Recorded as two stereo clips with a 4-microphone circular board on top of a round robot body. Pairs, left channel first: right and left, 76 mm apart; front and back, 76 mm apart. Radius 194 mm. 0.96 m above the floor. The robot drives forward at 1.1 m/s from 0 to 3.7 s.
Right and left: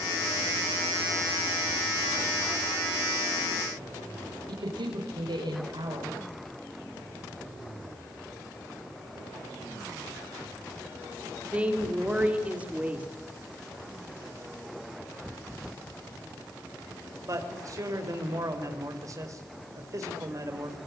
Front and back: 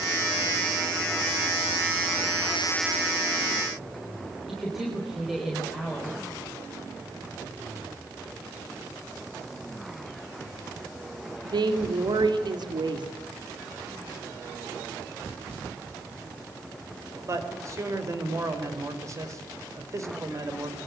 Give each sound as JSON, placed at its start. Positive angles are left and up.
{"t": 4.5, "sound": "a woman speaking", "azimuth_deg": 95, "distance_m": 4.5}
{"t": 11.4, "sound": "a woman speaking", "azimuth_deg": 160, "distance_m": 3.0}
{"t": 17.3, "sound": "a man speaking", "azimuth_deg": 130, "distance_m": 4.5}